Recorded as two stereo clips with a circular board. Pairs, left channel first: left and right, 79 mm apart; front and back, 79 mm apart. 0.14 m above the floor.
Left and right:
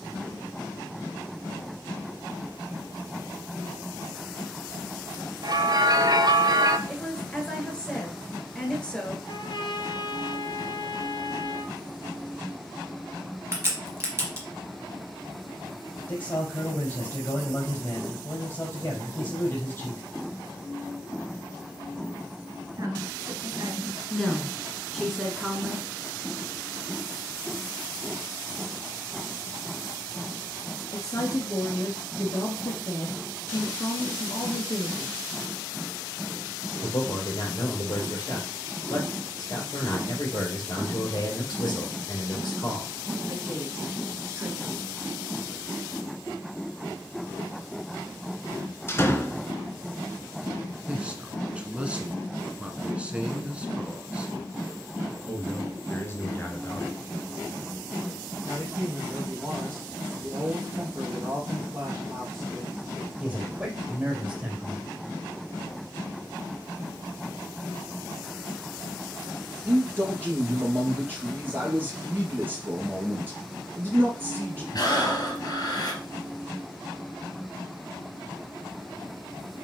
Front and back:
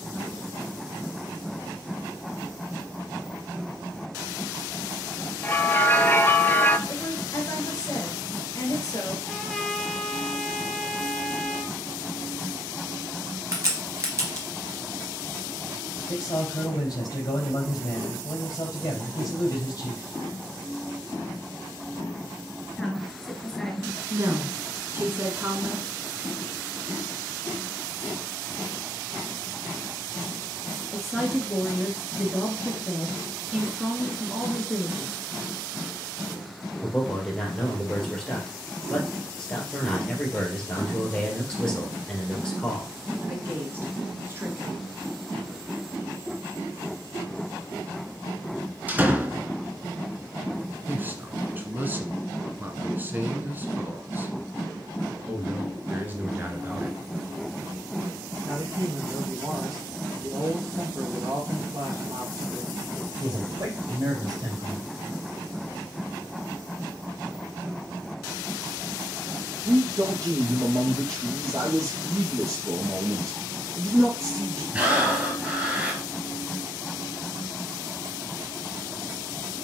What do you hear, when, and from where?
5.4 s a bell: 60° right, 0.6 m
6.9 s a woman speaking: 20° left, 2.5 m
9.3 s a trumpet: 85° left, 1.0 m
13.5 s a crack: 140° right, 2.5 m
16.1 s a man speaking: 35° left, 4.5 m
22.8 s a woman speaking: 85° right, 2 m
24.1 s a woman speaking: straight behind, 1.2 m
30.9 s a woman speaking: 95° left, 2 m
36.8 s a man speaking: 80° left, 3 m
43.3 s a woman speaking: 130° right, 2.5 m
48.9 s a door slam: 125° left, 1.3 m
50.9 s a man speaking: 150° right, 1.1 m
55.3 s a man speaking: 130° left, 1.8 m
58.5 s a man speaking: 145° right, 3.5 m
63.2 s a man speaking: 155° right, 4.5 m
69.7 s a man speaking: 145° right, 3 m
74.7 s breathing: 110° left, 2.5 m